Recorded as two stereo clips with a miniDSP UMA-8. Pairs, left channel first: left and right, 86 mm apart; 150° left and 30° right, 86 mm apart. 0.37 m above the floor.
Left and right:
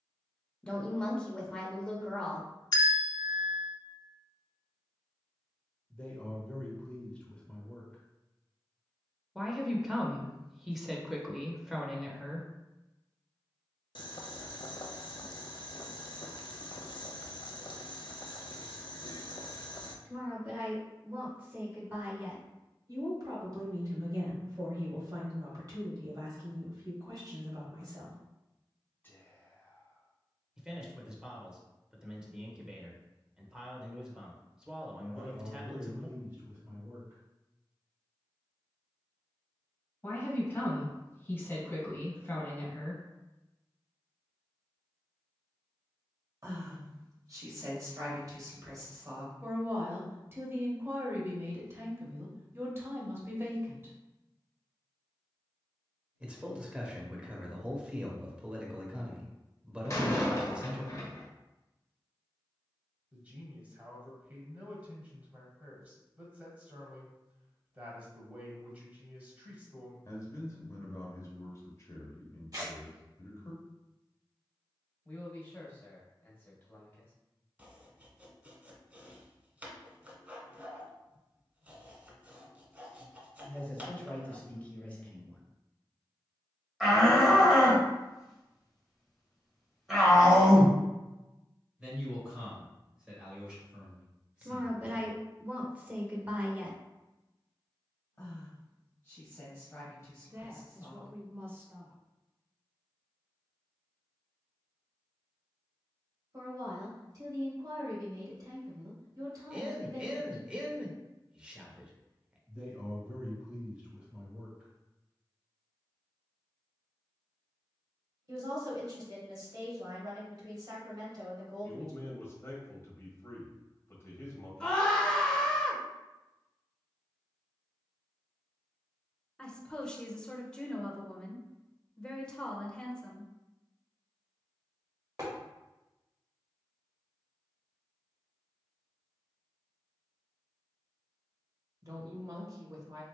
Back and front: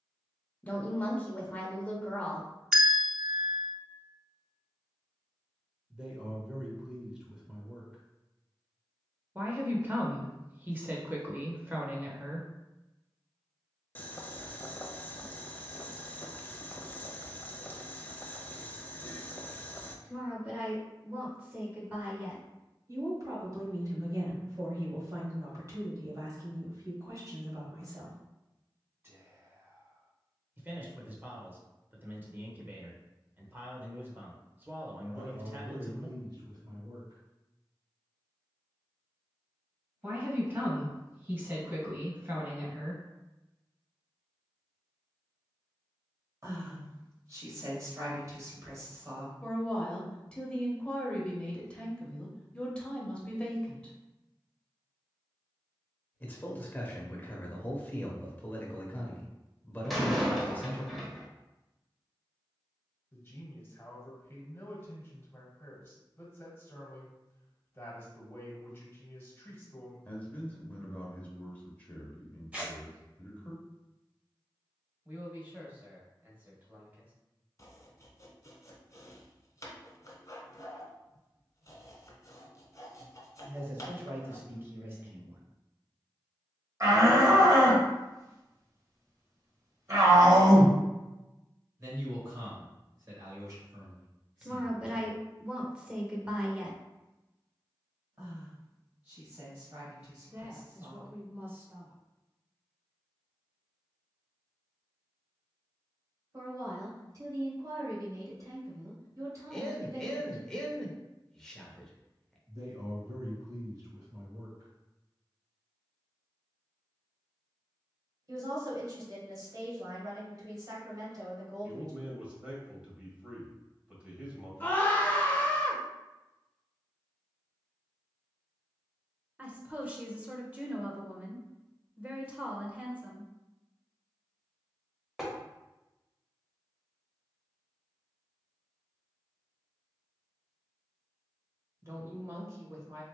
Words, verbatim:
Don't you monkey with my Lulu girl. They are very pleased with my work. Why have you come? He said quickly, frowning at her. Tomorrow, but I won't say goodbye yet. You will probably meet him again, for he will find an opportunity of asking you a few questions about myself. He finished with his bottles, put them into the incubator, and piled into his bunk, swallowing a wave of tablets of more. They are very pleased with my work. Why have you come? He said quickly, frowning at her. Ah, she said, striving to suppress a sob. For a while, till the inquiry be made at Tankerville, your time must be vacant. Its full discussion would cover the whole field of political economy, but only the essential part. The genius, however, paid no attention to my prayers, but said sternly, "That is the way in which a genius treats the woman." As Vincent went about his works of charity in church, it occurred. We will be sure, sir, answered Telemachus. He has as much right to speak here as anyone. Ah! Ow! Then you will come, said Alyosha firmly. Tomorrow, but I won't say goodbye yet. Ah, she said, striving to suppress a sob. That is what we must stop. For a while, till the inquiry be made at Tankerville, your time in, must be vacant. In, in, he shouted. They are very pleased with my work. He was also interested in a stage line running between Sacramento and the gold region. The old man was thankful to be free, but to his monkey... Ah! I suppose she is a sort of Juno of a woman, very tall and handsome. Don't you monkey with my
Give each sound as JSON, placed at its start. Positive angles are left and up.
{"t": 0.6, "sound": "a woman speaking", "azimuth_deg": 145, "distance_m": 1.0}
{"t": 2.7, "sound": "a bell", "azimuth_deg": 55, "distance_m": 0.6}
{"t": 5.9, "sound": "a man speaking", "azimuth_deg": 35, "distance_m": 1.1}
{"t": 9.3, "sound": "a woman speaking", "azimuth_deg": -10, "distance_m": 0.8}
{"t": 13.9, "sound": "boiling", "azimuth_deg": 85, "distance_m": 0.6}
{"t": 20.1, "sound": "a woman speaking", "azimuth_deg": -70, "distance_m": 1.3}
{"t": 22.9, "sound": "a woman speaking", "azimuth_deg": -65, "distance_m": 1.9}
{"t": 29.0, "sound": "whispering", "azimuth_deg": 25, "distance_m": 2.0}
{"t": 30.6, "sound": "a man speaking", "azimuth_deg": -25, "distance_m": 0.9}
{"t": 35.1, "sound": "a man speaking", "azimuth_deg": -35, "distance_m": 2.0}
{"t": 40.0, "sound": "a woman speaking", "azimuth_deg": 30, "distance_m": 2.0}
{"t": 46.4, "sound": "a woman speaking", "azimuth_deg": -60, "distance_m": 1.8}
{"t": 49.4, "sound": "a woman speaking", "azimuth_deg": -140, "distance_m": 1.1}
{"t": 56.2, "sound": "a man speaking", "azimuth_deg": -155, "distance_m": 1.0}
{"t": 59.8, "sound": "a door slam", "azimuth_deg": 60, "distance_m": 1.1}
{"t": 63.1, "sound": "a man speaking", "azimuth_deg": -150, "distance_m": 1.4}
{"t": 70.0, "sound": "a man speaking", "azimuth_deg": 90, "distance_m": 1.3}
{"t": 72.5, "sound": "tearing paper", "azimuth_deg": -100, "distance_m": 1.3}
{"t": 75.0, "sound": "a man speaking", "azimuth_deg": 30, "distance_m": 2.0}
{"t": 77.6, "sound": "chopping", "azimuth_deg": -160, "distance_m": 1.0}
{"t": 83.4, "sound": "a man speaking", "azimuth_deg": 25, "distance_m": 1.2}
{"t": 86.8, "sound": "a shout", "azimuth_deg": -5, "distance_m": 1.6}
{"t": 91.8, "sound": "a man speaking", "azimuth_deg": -15, "distance_m": 1.6}
{"t": 94.4, "sound": "a woman speaking", "azimuth_deg": -85, "distance_m": 0.8}
{"t": 98.2, "sound": "a woman speaking", "azimuth_deg": 35, "distance_m": 1.6}
{"t": 100.3, "sound": "a woman speaking", "azimuth_deg": -60, "distance_m": 1.0}
{"t": 106.3, "sound": "a woman speaking", "azimuth_deg": -65, "distance_m": 2.0}
{"t": 109.5, "sound": "a man speaking", "azimuth_deg": -140, "distance_m": 0.9}
{"t": 112.5, "sound": "a man speaking", "azimuth_deg": -20, "distance_m": 1.8}
{"t": 118.3, "sound": "a woman speaking", "azimuth_deg": -60, "distance_m": 1.8}
{"t": 121.6, "sound": "a man speaking", "azimuth_deg": 35, "distance_m": 1.8}
{"t": 124.6, "sound": "a scream", "azimuth_deg": 155, "distance_m": 0.8}
{"t": 129.4, "sound": "a woman speaking", "azimuth_deg": 20, "distance_m": 0.8}
{"t": 135.2, "sound": "tapping", "azimuth_deg": -115, "distance_m": 1.2}
{"t": 141.8, "sound": "a woman speaking", "azimuth_deg": -70, "distance_m": 1.2}